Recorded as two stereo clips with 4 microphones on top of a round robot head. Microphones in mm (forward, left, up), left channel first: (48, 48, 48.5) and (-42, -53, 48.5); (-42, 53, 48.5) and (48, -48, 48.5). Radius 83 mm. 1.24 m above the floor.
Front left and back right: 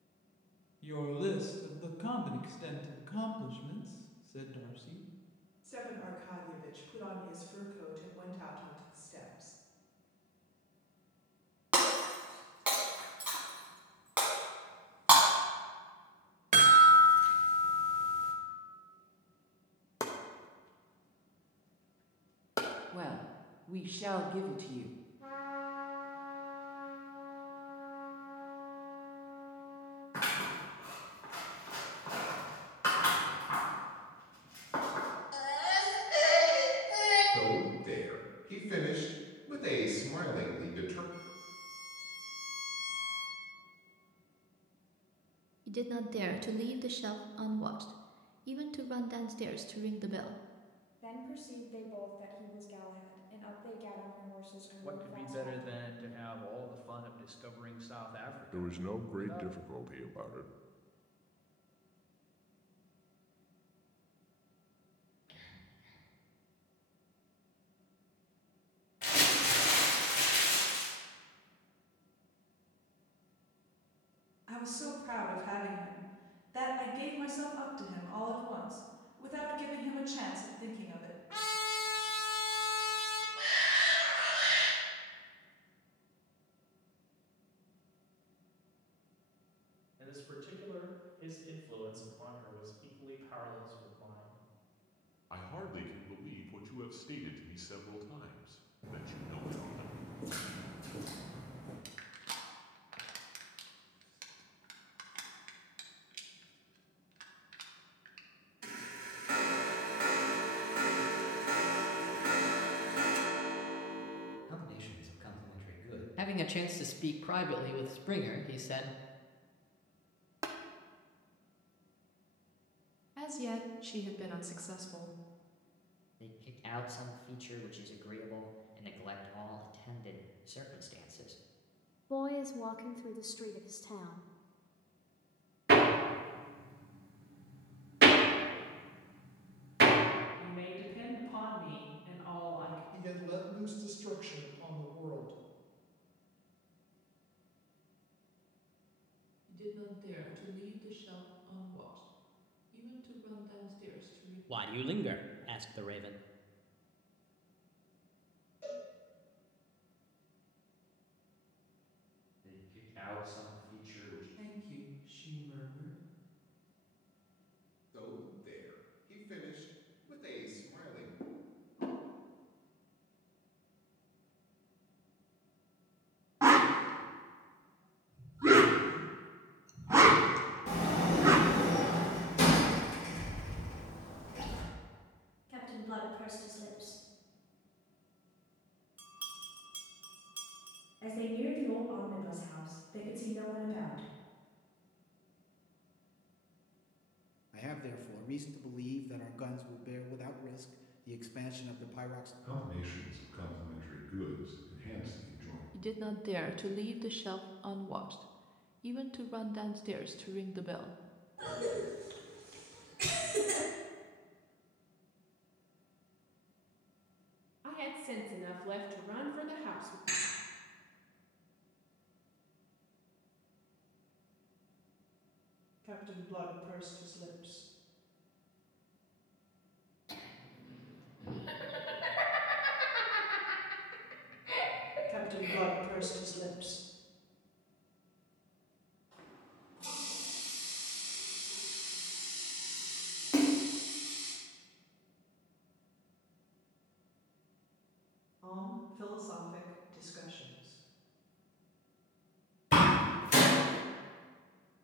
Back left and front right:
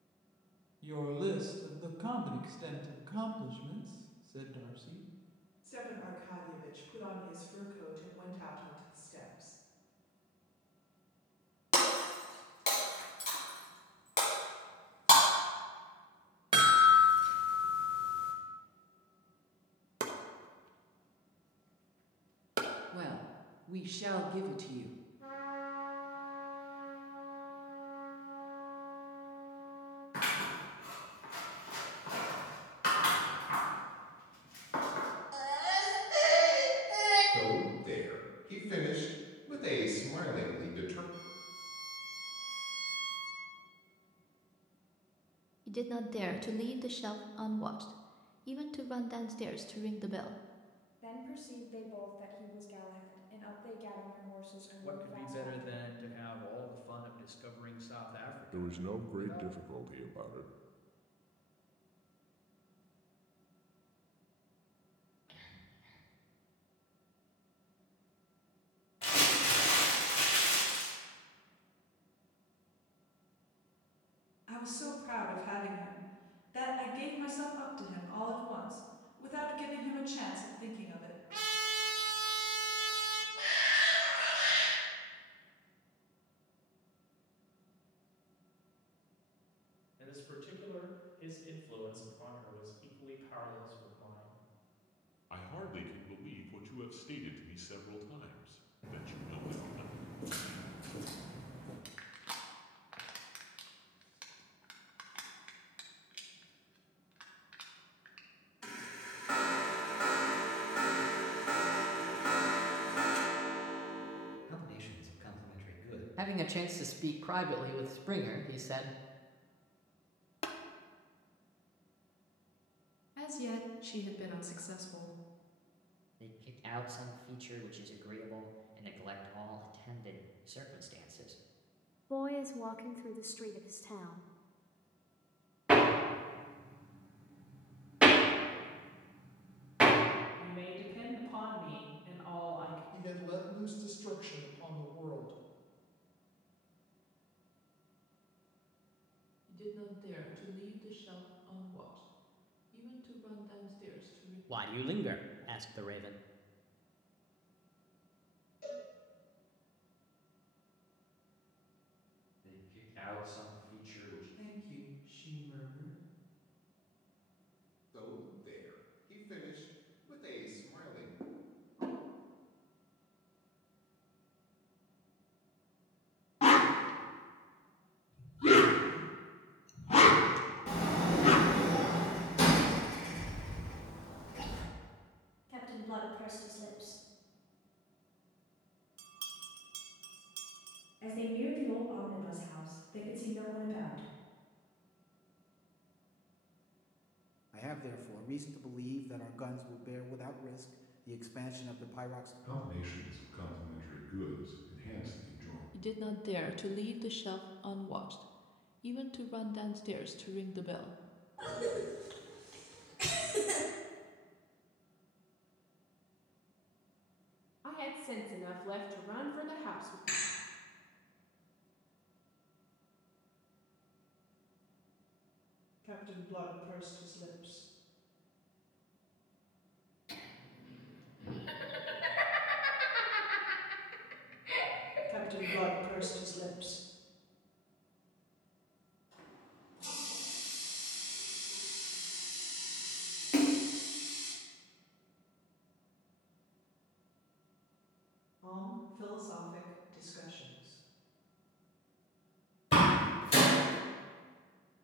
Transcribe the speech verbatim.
Your list of the common extent accomplishments, said Darcy. Stepan Arkadyevitch put on his fur coat and went out onto the steps. Well, we shall give it to you. Oh, there. He finished with a smilingly determined. He did not dare to leave the shelf unwatched, even to run downstairs to ring the bell. Then perceived they both that he was Galahad, and up they gat on their horses and rode fast. What could be better than to have all the fun of discovering South Africa? There was no great difficulty about it. I was so proud of having him that I gave myself up to him all at once, without giving him a chance at thinking of it. In this particular, his influence upon her was equally powerless with mine. I hardly can believe what you have stated to me several times, that you know it. Having a chance to speak privately with Springer, he said, As yet, she had been unsuccessful. They pick out some feature which is agreeable and neglect all attendant circumstances. Boy is walking through the street of his town. You may depend upon me in all I can. He had let loose destruction upon the world. Did not dare to leave the shelf unwatched, even to run downstairs to... Why do you linger? Asked the raven. They pick out some feature which... Thank you, she murmured. So there, he finished with a smiling... Blood pursed his lips. As they neared the old omnibus house, they could see no one about. I have, therefore, reason to believe that our guns will bear without risk the expansion of the Pyrox. Combinations of complementary goods enhance the enjoyment. He did not dare to leave the shelf unwatched, even to run downstairs to ring the bell. Sense enough left to run for the house with me. Captain Blood pursed his lips. Captain Blood pursed his lips. Long philosophic discussions.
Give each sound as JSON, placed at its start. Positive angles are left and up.
{"t": 0.8, "sound": "a woman speaking", "azimuth_deg": 10, "distance_m": 1.2}
{"t": 5.6, "sound": "a woman speaking", "azimuth_deg": 135, "distance_m": 3.0}
{"t": 11.7, "sound": "breaking glass", "azimuth_deg": 150, "distance_m": 1.4}
{"t": 16.5, "sound": "a chime", "azimuth_deg": -105, "distance_m": 1.2}
{"t": 20.0, "sound": "chopping", "azimuth_deg": -20, "distance_m": 0.8}
{"t": 22.9, "sound": "a woman speaking", "azimuth_deg": -55, "distance_m": 0.8}
{"t": 25.2, "sound": "a trumpet", "azimuth_deg": 90, "distance_m": 2.5}
{"t": 30.1, "sound": "scissors", "azimuth_deg": 120, "distance_m": 2.5}
{"t": 35.3, "sound": "a baby crying", "azimuth_deg": 25, "distance_m": 1.4}
{"t": 37.3, "sound": "a man speaking", "azimuth_deg": 85, "distance_m": 3.5}
{"t": 41.1, "sound": "a violin", "azimuth_deg": 15, "distance_m": 1.2}
{"t": 45.7, "sound": "a woman speaking", "azimuth_deg": -140, "distance_m": 0.5}
{"t": 51.0, "sound": "a woman speaking", "azimuth_deg": 95, "distance_m": 1.5}
{"t": 54.8, "sound": "a man speaking", "azimuth_deg": 145, "distance_m": 0.9}
{"t": 58.5, "sound": "a man speaking", "azimuth_deg": -50, "distance_m": 0.5}
{"t": 65.3, "sound": "whispering", "azimuth_deg": 50, "distance_m": 2.0}
{"t": 69.0, "sound": "crumpling", "azimuth_deg": 80, "distance_m": 2.5}
{"t": 74.5, "sound": "a woman speaking", "azimuth_deg": 160, "distance_m": 2.5}
{"t": 81.3, "sound": "a trumpet", "azimuth_deg": -25, "distance_m": 1.3}
{"t": 83.4, "sound": "a shout", "azimuth_deg": 135, "distance_m": 2.0}
{"t": 90.0, "sound": "a man speaking", "azimuth_deg": 165, "distance_m": 2.0}
{"t": 95.3, "sound": "a man speaking", "azimuth_deg": 105, "distance_m": 1.0}
{"t": 98.8, "sound": "footsteps", "azimuth_deg": -155, "distance_m": 1.2}
{"t": 101.8, "sound": "crushing", "azimuth_deg": -130, "distance_m": 0.8}
{"t": 108.6, "sound": "a chime", "azimuth_deg": -145, "distance_m": 1.3}
{"t": 114.5, "sound": "a man speaking", "azimuth_deg": 100, "distance_m": 1.5}
{"t": 116.2, "sound": "a man speaking", "azimuth_deg": 20, "distance_m": 0.8}
{"t": 120.4, "sound": "tapping", "azimuth_deg": 165, "distance_m": 0.6}
{"t": 123.2, "sound": "a woman speaking", "azimuth_deg": 135, "distance_m": 1.1}
{"t": 126.2, "sound": "a man speaking", "azimuth_deg": 0, "distance_m": 0.9}
{"t": 132.1, "sound": "a woman speaking", "azimuth_deg": 75, "distance_m": 0.5}
{"t": 135.7, "sound": "hammering", "azimuth_deg": -130, "distance_m": 0.8}
{"t": 140.4, "sound": "a woman speaking", "azimuth_deg": 45, "distance_m": 1.3}
{"t": 142.9, "sound": "a woman speaking", "azimuth_deg": -175, "distance_m": 1.8}
{"t": 149.5, "sound": "a woman speaking", "azimuth_deg": -145, "distance_m": 1.8}
{"t": 154.5, "sound": "a man speaking", "azimuth_deg": -100, "distance_m": 0.5}
{"t": 158.6, "sound": "a cowbell", "azimuth_deg": 125, "distance_m": 3.5}
{"t": 162.4, "sound": "a man speaking", "azimuth_deg": 145, "distance_m": 2.5}
{"t": 164.4, "sound": "a woman speaking", "azimuth_deg": 140, "distance_m": 3.5}
{"t": 167.9, "sound": "a man speaking", "azimuth_deg": 70, "distance_m": 2.0}
{"t": 171.2, "sound": "dishes clattering", "azimuth_deg": 20, "distance_m": 0.9}
{"t": 176.4, "sound": "a whoosh", "azimuth_deg": 160, "distance_m": 0.6}
{"t": 180.7, "sound": "a sliding door", "azimuth_deg": 90, "distance_m": 1.8}
{"t": 185.5, "sound": "a woman speaking", "azimuth_deg": 90, "distance_m": 3.0}
{"t": 189.0, "sound": "a bell", "azimuth_deg": -55, "distance_m": 0.6}
{"t": 191.0, "sound": "a woman speaking", "azimuth_deg": 115, "distance_m": 2.0}
{"t": 197.5, "sound": "a man speaking", "azimuth_deg": 60, "distance_m": 0.7}
{"t": 202.4, "sound": "a man speaking", "azimuth_deg": 145, "distance_m": 3.5}
{"t": 205.7, "sound": "a woman speaking", "azimuth_deg": 150, "distance_m": 0.6}
{"t": 211.4, "sound": "a cough", "azimuth_deg": -130, "distance_m": 1.9}
{"t": 217.6, "sound": "a woman speaking", "azimuth_deg": -165, "distance_m": 1.4}
{"t": 220.1, "sound": "a thud", "azimuth_deg": 160, "distance_m": 2.5}
{"t": 225.8, "sound": "a woman speaking", "azimuth_deg": 145, "distance_m": 1.9}
{"t": 230.1, "sound": "laughter", "azimuth_deg": 115, "distance_m": 1.4}
{"t": 235.1, "sound": "a woman speaking", "azimuth_deg": 80, "distance_m": 2.5}
{"t": 239.1, "sound": "a running tap", "azimuth_deg": 130, "distance_m": 3.0}
{"t": 243.3, "sound": "a splash", "azimuth_deg": 110, "distance_m": 0.7}
{"t": 248.4, "sound": "a woman speaking", "azimuth_deg": 135, "distance_m": 1.9}
{"t": 252.7, "sound": "a door slam", "azimuth_deg": 85, "distance_m": 3.5}